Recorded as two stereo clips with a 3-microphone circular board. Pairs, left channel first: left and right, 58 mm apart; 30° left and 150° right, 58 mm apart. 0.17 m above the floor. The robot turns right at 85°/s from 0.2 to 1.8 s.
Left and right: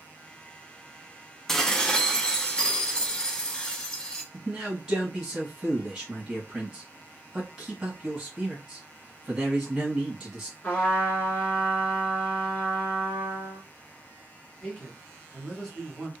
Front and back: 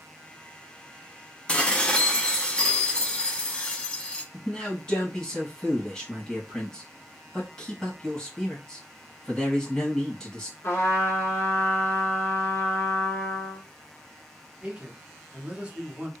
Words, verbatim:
Now don't be so foolish, my dear Prince, but keep up your spirits, for there is no need to dis- Take it, and let us be one.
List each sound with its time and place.
1.5 s dishes clattering: 25° left, 0.7 m; by 4.2 s 50° left, 0.7 m
4.3 s a man speaking: 15° right, 1.6 m
10.6 s a trumpet: 35° left, 1.3 m
14.6 s a man speaking: 155° left, 1.4 m